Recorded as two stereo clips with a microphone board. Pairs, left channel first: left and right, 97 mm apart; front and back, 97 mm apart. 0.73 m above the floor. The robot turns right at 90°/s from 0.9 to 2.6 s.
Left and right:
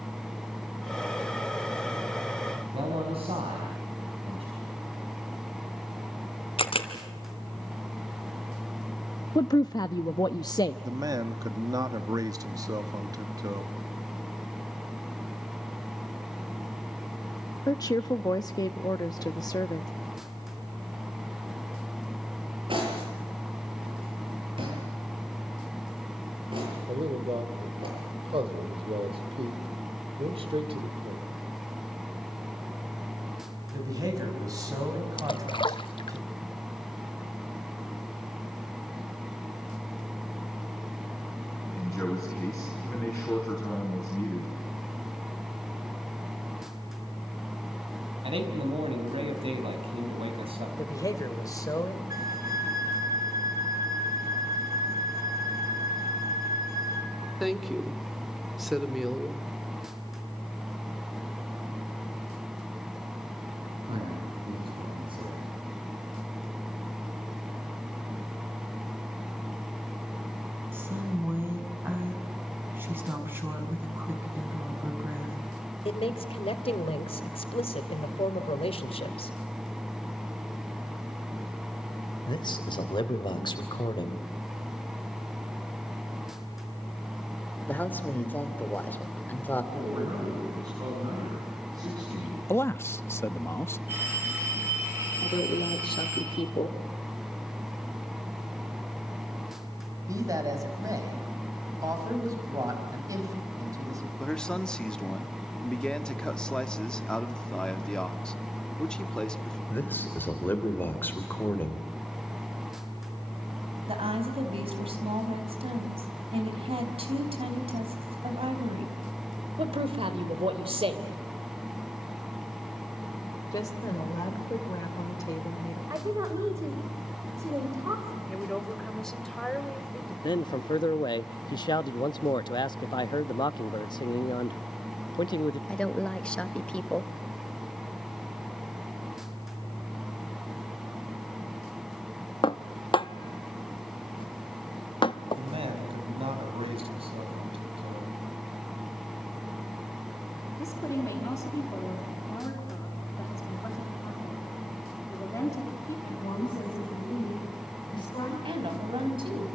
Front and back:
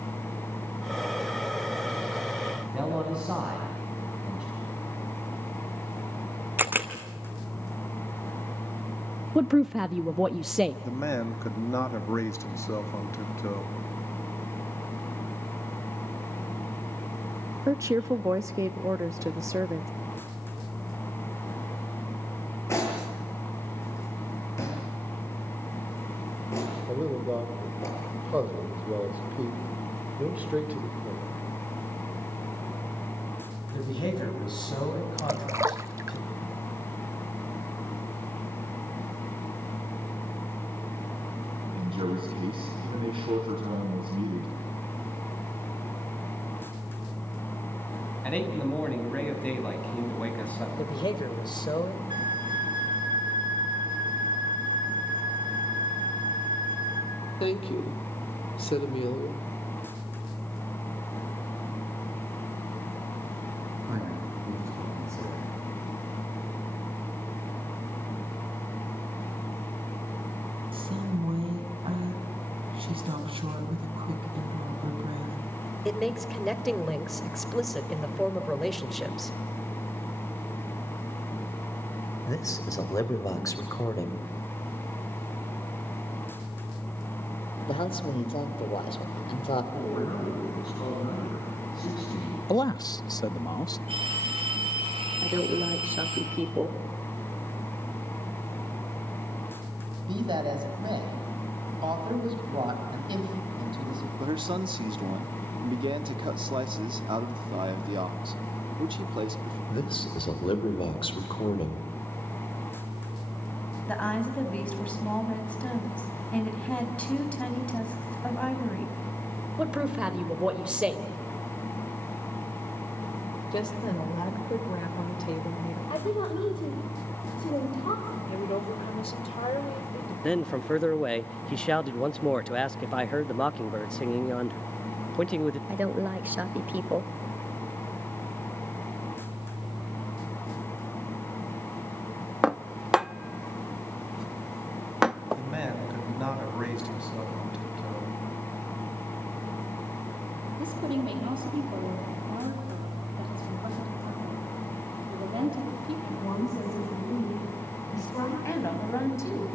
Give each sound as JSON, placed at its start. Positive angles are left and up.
{"t": 2.5, "sound": "a man speaking", "azimuth_deg": -105, "distance_m": 5.5}
{"t": 6.6, "sound": "a camera shutter", "azimuth_deg": 110, "distance_m": 2.5}
{"t": 9.3, "sound": "a woman speaking", "azimuth_deg": 95, "distance_m": 0.6}
{"t": 10.8, "sound": "a man speaking", "azimuth_deg": -50, "distance_m": 1.3}
{"t": 17.7, "sound": "a woman speaking", "azimuth_deg": 130, "distance_m": 0.7}
{"t": 22.7, "sound": "cutlery clinking", "azimuth_deg": -60, "distance_m": 8.0}
{"t": 26.9, "sound": "a man speaking", "azimuth_deg": -105, "distance_m": 2.5}
{"t": 33.7, "sound": "a man speaking", "azimuth_deg": -40, "distance_m": 6.5}
{"t": 35.2, "sound": "a splash", "azimuth_deg": 120, "distance_m": 0.6}
{"t": 41.8, "sound": "a man speaking", "azimuth_deg": 175, "distance_m": 5.5}
{"t": 48.2, "sound": "a man speaking", "azimuth_deg": -75, "distance_m": 5.0}
{"t": 50.8, "sound": "a man speaking", "azimuth_deg": 40, "distance_m": 3.0}
{"t": 52.1, "sound": "a flute", "azimuth_deg": -140, "distance_m": 2.5}
{"t": 57.4, "sound": "a woman speaking", "azimuth_deg": 0, "distance_m": 2.0}
{"t": 63.9, "sound": "a man speaking", "azimuth_deg": -120, "distance_m": 9.0}
{"t": 70.7, "sound": "a woman speaking", "azimuth_deg": -160, "distance_m": 6.5}
{"t": 75.8, "sound": "a man speaking", "azimuth_deg": 90, "distance_m": 3.0}
{"t": 82.3, "sound": "a man speaking", "azimuth_deg": 55, "distance_m": 3.5}
{"t": 87.7, "sound": "a man speaking", "azimuth_deg": 20, "distance_m": 2.5}
{"t": 89.7, "sound": "a man speaking", "azimuth_deg": -45, "distance_m": 8.5}
{"t": 92.5, "sound": "a man speaking", "azimuth_deg": 35, "distance_m": 0.7}
{"t": 93.9, "sound": "a phone ringing", "azimuth_deg": -160, "distance_m": 9.0}
{"t": 95.2, "sound": "a woman speaking", "azimuth_deg": 110, "distance_m": 2.5}
{"t": 100.1, "sound": "a man speaking", "azimuth_deg": -145, "distance_m": 5.0}
{"t": 104.2, "sound": "a man speaking", "azimuth_deg": 170, "distance_m": 1.9}
{"t": 109.7, "sound": "a man speaking", "azimuth_deg": 20, "distance_m": 3.5}
{"t": 113.9, "sound": "a woman speaking", "azimuth_deg": -75, "distance_m": 4.5}
{"t": 119.6, "sound": "a woman speaking", "azimuth_deg": -100, "distance_m": 3.0}
{"t": 123.5, "sound": "a woman speaking", "azimuth_deg": 40, "distance_m": 3.5}
{"t": 125.9, "sound": "a woman speaking", "azimuth_deg": -30, "distance_m": 3.0}
{"t": 128.3, "sound": "a woman speaking", "azimuth_deg": 5, "distance_m": 2.5}
{"t": 130.2, "sound": "a man speaking", "azimuth_deg": 80, "distance_m": 0.6}
{"t": 135.7, "sound": "a woman speaking", "azimuth_deg": 150, "distance_m": 0.8}
{"t": 142.4, "sound": "dishes clattering", "azimuth_deg": 95, "distance_m": 0.5}
{"t": 145.3, "sound": "a man speaking", "azimuth_deg": -100, "distance_m": 4.5}
{"t": 150.6, "sound": "a woman speaking", "azimuth_deg": 160, "distance_m": 5.0}
{"t": 156.1, "sound": "a woman speaking", "azimuth_deg": 50, "distance_m": 6.0}
{"t": 158.4, "sound": "a woman speaking", "azimuth_deg": -60, "distance_m": 5.5}